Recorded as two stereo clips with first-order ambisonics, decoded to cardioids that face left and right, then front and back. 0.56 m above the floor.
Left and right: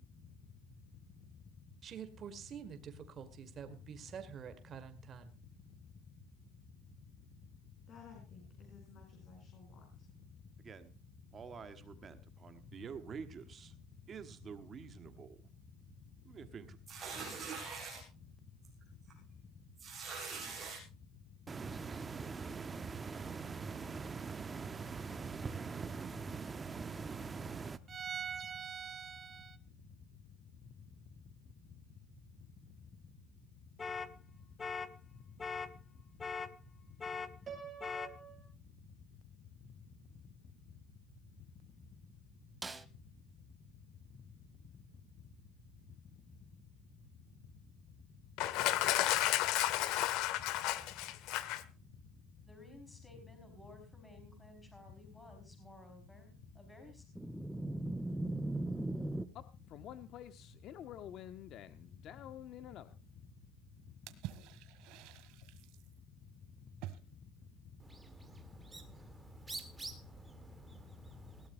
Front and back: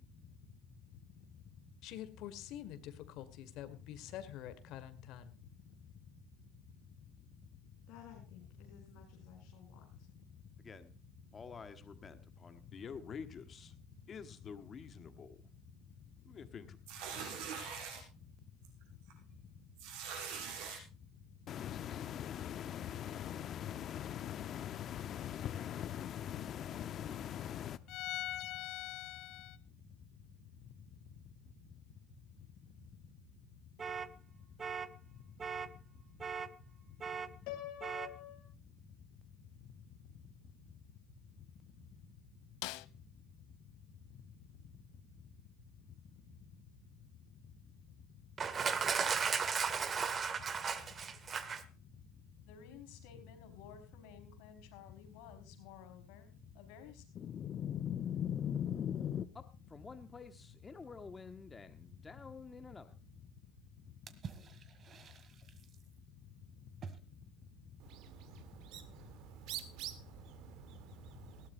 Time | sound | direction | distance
1.8 | a woman speaking | 30° right | 1.8 m
7.9 | a woman speaking | 35° left | 5 m
10.6 | a man speaking | 55° right | 1.4 m
12.7 | a man speaking | 45° right | 1.4 m
16.9 | tearing paper | 160° right | 6.5 m
21.5 | a hiss | 30° right | 0.7 m
27.9 | a violin | 30° right | 0.7 m
33.8 | an alarm | 145° left | 0.8 m
37.5 | a piano | 20° right | 3 m
42.6 | a snare drum | 10° right | 0.8 m
48.4 | crushing | 115° left | 1.2 m
52.5 | a woman speaking | 5° left | 4.5 m
57.1 | breathing | 10° right | 0.7 m
59.4 | a man speaking | 70° left | 0.8 m
64.1 | a splash | 120° right | 1.6 m
67.8 | a bird | 170° right | 1.6 m